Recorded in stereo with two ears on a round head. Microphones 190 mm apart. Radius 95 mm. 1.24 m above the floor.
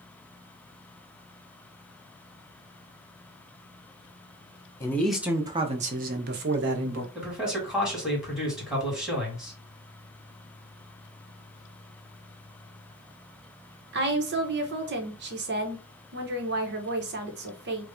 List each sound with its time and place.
4.8 s a man speaking: 15° left (ahead or behind), 0.7 m; by 7.0 s 65° right (ahead or behind), 1.3 m
7.2 s a man speaking: 5° right (ahead or behind), 2 m
13.9 s a woman speaking: 55° right (ahead or behind), 1.1 m